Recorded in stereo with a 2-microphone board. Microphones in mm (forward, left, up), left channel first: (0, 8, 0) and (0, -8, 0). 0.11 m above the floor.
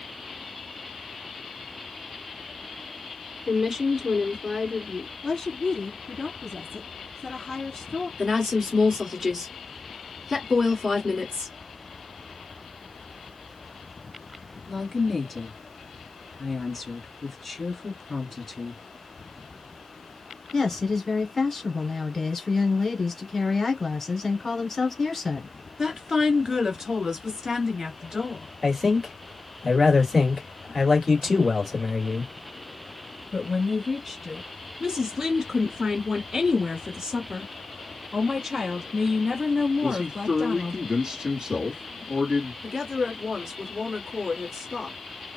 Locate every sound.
3.5 s a woman speaking: 25° right (ahead or behind), 1.6 m
5.2 s a woman speaking: 25° left (ahead or behind), 1.2 m
8.2 s a woman speaking: 20° right (ahead or behind), 1.5 m
14.7 s a woman speaking: 15° left (ahead or behind), 1.8 m
20.5 s a woman speaking: 20° left (ahead or behind), 1.2 m
25.8 s a woman speaking: 30° right (ahead or behind), 1.5 m
28.6 s a man speaking: 5° right (ahead or behind), 1.6 m
33.3 s a woman speaking: 10° left (ahead or behind), 2 m
34.8 s a woman speaking: 25° right (ahead or behind), 1.1 m
38.1 s a woman speaking: 10° right (ahead or behind), 1.6 m
39.8 s a man speaking: 40° right (ahead or behind), 1.7 m
42.6 s a woman speaking: 30° right (ahead or behind), 1.3 m